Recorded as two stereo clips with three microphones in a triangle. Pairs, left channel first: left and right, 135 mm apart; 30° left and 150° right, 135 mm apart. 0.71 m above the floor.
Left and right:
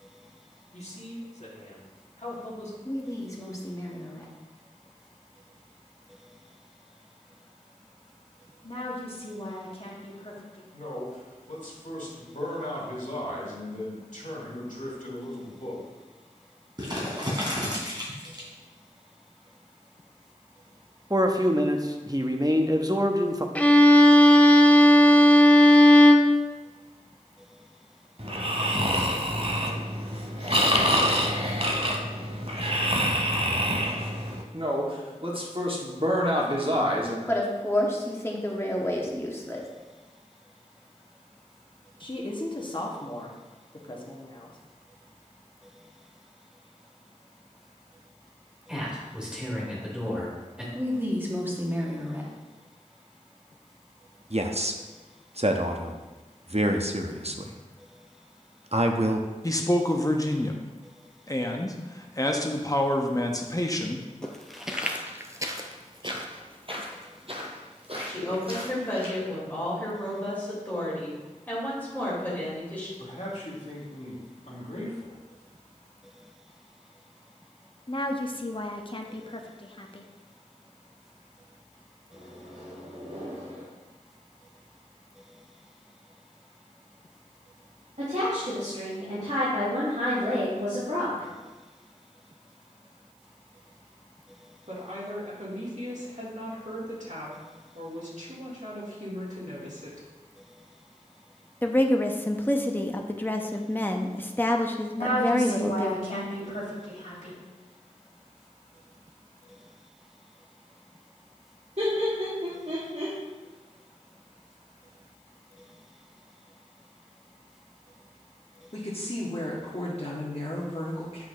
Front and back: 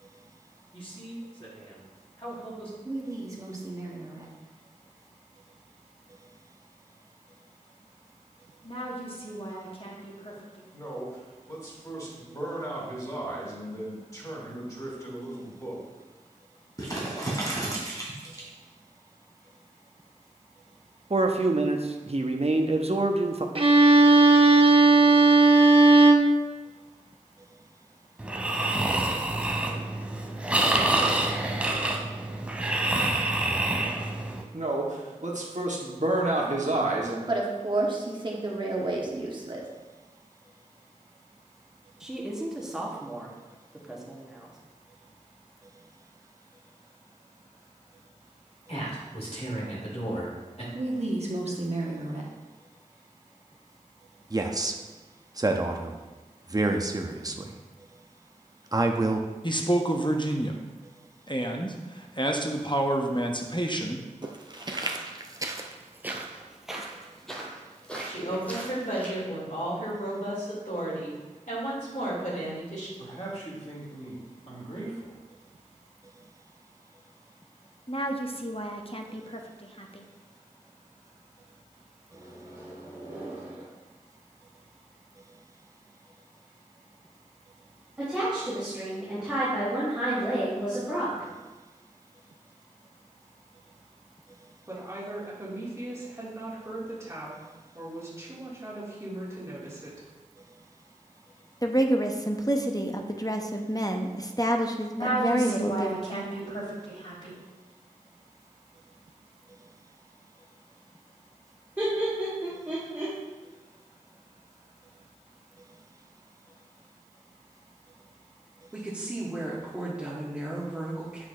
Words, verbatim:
You see, said Anne, how helpless Willie is mostly married already. Now you see why I can't be perfect. No, let's first burn out his eyes and then turn him adrift in a little boat. For a few minutes, he remained absorbed in thought. No, let's first burn out his eyes and... But of course, you think the railway is useless. She isn't a sophomore, the president announced. Cat was tearing at the door, and Willie's mostly married already. Yes, said Otto, very seriously. I will... He spoke of Virginia, and, as to the power of emancipation... She opened her budget with all her robust authority, and once more put in addition... Perhaps you think me ungrateful. Now you see why I can't be perfectly happy. Attached to the string and tied by one hind leg was a frog. But either Epimetheus had not heard the tap, or was too much out of humor to notice it. The rigorous simplicity of the dress of men establishes that very little why I can't be perfectly happy. We could see where it poured down a narrow vertical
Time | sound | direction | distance
0.7 | a man speaking | 75° left | 1.5 m
2.9 | a woman speaking | 150° left | 1.1 m
8.6 | a woman speaking | 60° left | 1.2 m
10.7 | a man speaking | 90° left | 2.5 m
16.8 | crumpling | 35° right | 1.9 m
21.1 | a man speaking | 145° right | 0.6 m
23.6 | a violin | 170° left | 0.5 m
28.2 | snoring | 70° right | 0.8 m
34.5 | a man speaking | 135° right | 1.3 m
37.3 | a woman speaking | 160° left | 1.1 m
42.0 | a woman speaking | 125° left | 1.1 m
48.7 | a man speaking | 5° right | 2.5 m
50.7 | a woman speaking | 160° right | 1.3 m
54.3 | a man speaking | 95° right | 0.6 m
59.4 | a man speaking | 45° left | 0.6 m
64.2 | footsteps | 170° left | 0.9 m
68.1 | a woman speaking | 15° left | 3 m
73.0 | a man speaking | 65° left | 2.5 m
77.9 | a woman speaking | 55° left | 0.7 m
82.1 | a microwave | 80° right | 3 m
88.0 | a woman speaking | 65° right | 3 m
94.7 | a woman speaking | 85° right | 2 m
101.6 | a woman speaking | 35° left | 0.5 m
104.9 | a woman speaking | 60° left | 3.5 m
111.8 | laughter | 75° right | 1.7 m
118.7 | a woman speaking | 130° left | 1.0 m